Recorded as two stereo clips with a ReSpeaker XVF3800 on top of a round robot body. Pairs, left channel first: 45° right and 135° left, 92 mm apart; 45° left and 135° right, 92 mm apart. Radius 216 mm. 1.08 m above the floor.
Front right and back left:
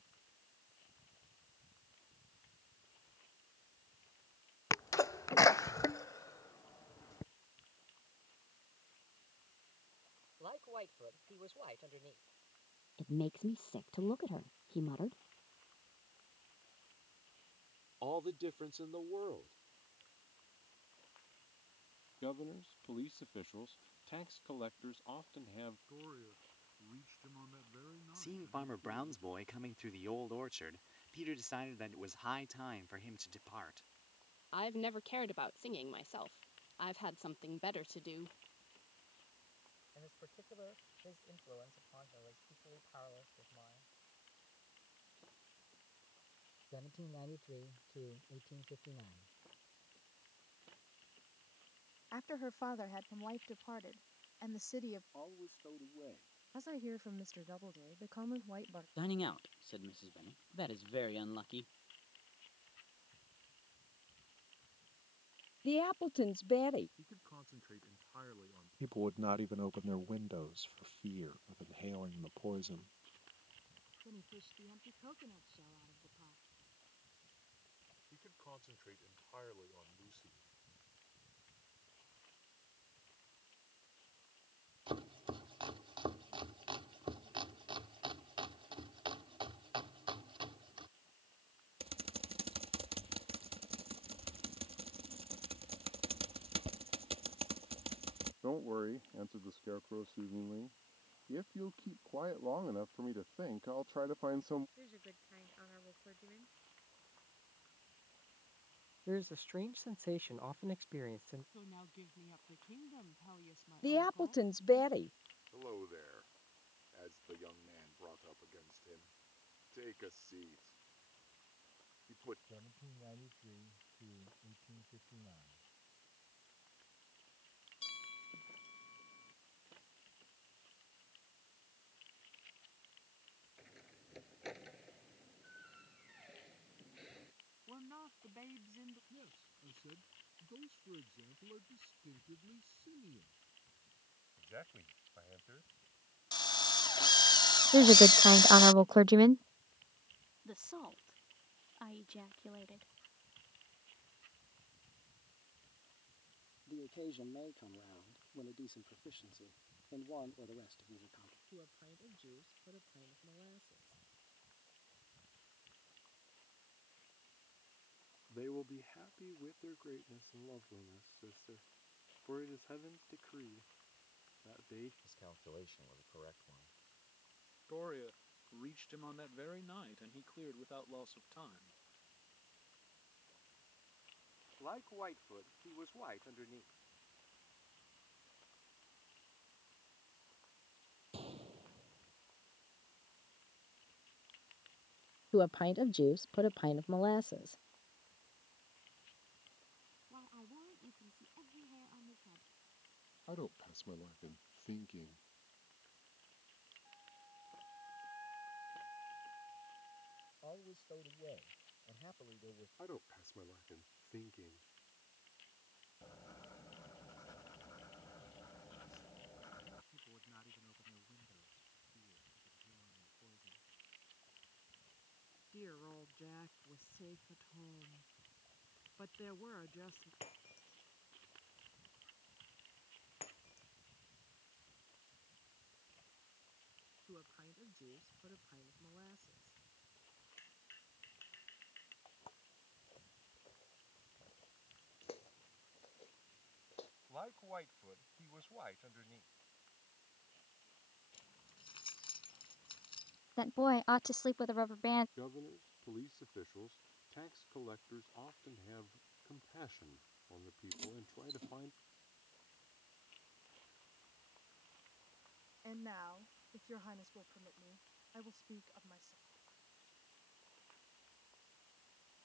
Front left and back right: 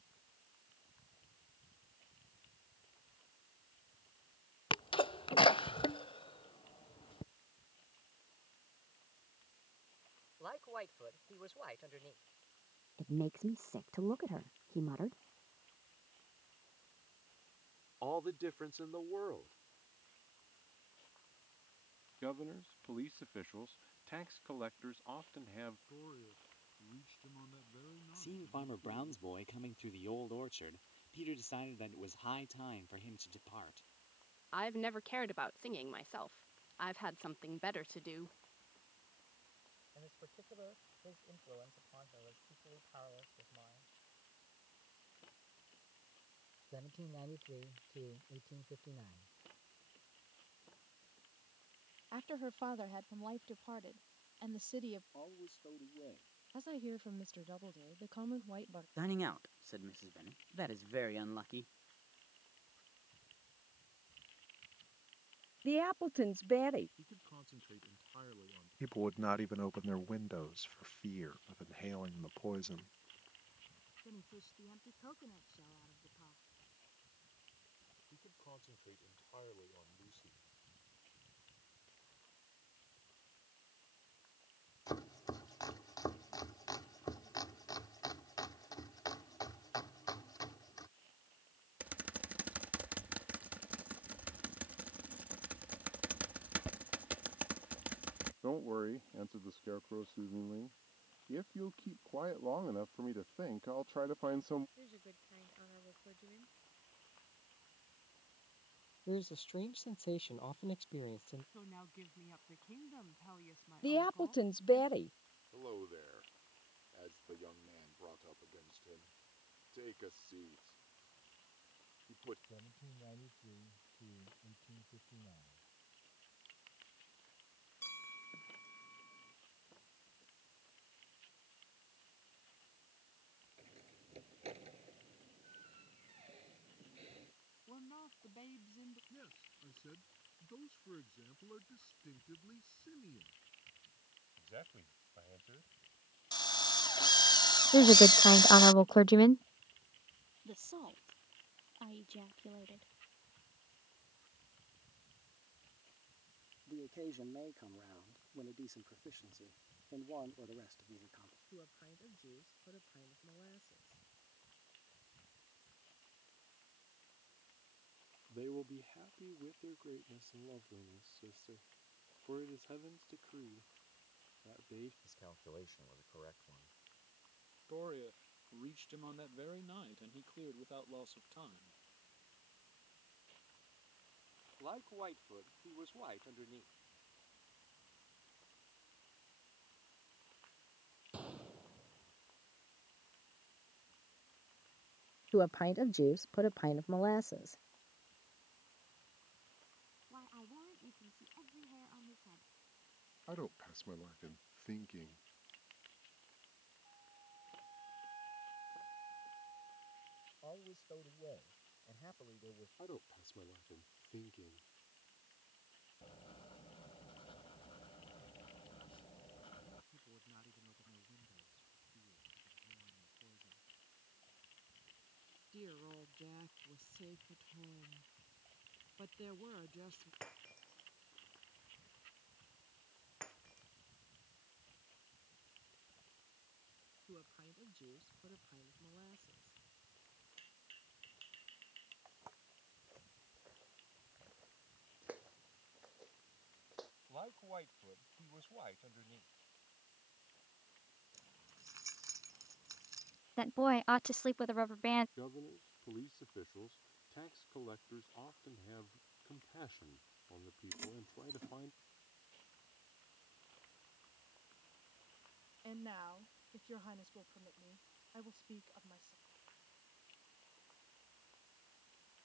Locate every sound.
4.7 s a sneeze: 10° left
10.4 s a man speaking: 140° left
13.0 s a woman speaking: 75° right
18.0 s a man speaking: 155° left
22.2 s a man speaking: 60° right
25.9 s a man speaking: 75° left
28.1 s a man speaking: 50° left
34.5 s a woman speaking: 30° right
40.0 s a man speaking: 95° right
46.7 s a man speaking: 85° right
52.1 s a woman speaking: 100° right
55.1 s a man speaking: 25° left
56.5 s a woman speaking: 170° right
59.0 s a man speaking: 75° right
65.7 s a woman speaking: 65° right
67.0 s a man speaking: 160° right
68.8 s a man speaking: 125° left
74.0 s a woman speaking: 100° left
78.1 s a man speaking: 35° left
84.9 s chopping: 100° left
91.8 s typing on a keyboard: 150° left
98.4 s a man speaking: straight behind
104.8 s a woman speaking: 145° right
109.1 s a man speaking: 65° left
111.5 s a woman speaking: 30° right
113.8 s a woman speaking: 5° left
115.5 s a man speaking: 165° right
122.5 s a man speaking: 70° left
127.8 s a bell: 20° right
133.6 s a door slam: 140° right
137.7 s a woman speaking: 70° left
139.1 s a man speaking: 125° left
144.4 s a man speaking: 160° right
146.3 s a drill: straight ahead
147.7 s a woman speaking: 90° left
150.4 s a woman speaking: 145° right
156.7 s a man speaking: 80° right
161.5 s a woman speaking: 100° left
168.3 s a man speaking: 115° right
175.0 s a man speaking: 5° right
177.7 s a man speaking: 125° right
184.6 s a man speaking: 110° right
191.1 s a gunshot: 145° left
195.3 s a woman speaking: 10° right
200.1 s a woman speaking: 165° left
203.3 s a man speaking: 35° right
206.8 s a flute: 155° right
210.4 s a man speaking: 5° right
212.8 s a man speaking: 20° left
216.0 s writing: 10° left
219.9 s a man speaking: 120° right
225.5 s a woman speaking: 115° right
230.2 s breaking glass: 35° right
237.1 s a woman speaking: 165° right
240.4 s a clap: 110° right
242.1 s footsteps: 75° right; by 246.9 s 45° right
247.1 s a man speaking: 145° right
251.1 s keys jangling: 75° right
253.4 s a woman speaking: 30° right
255.2 s a man speaking: straight ahead
260.7 s keys jangling: 155° left
265.6 s a woman speaking: 175° right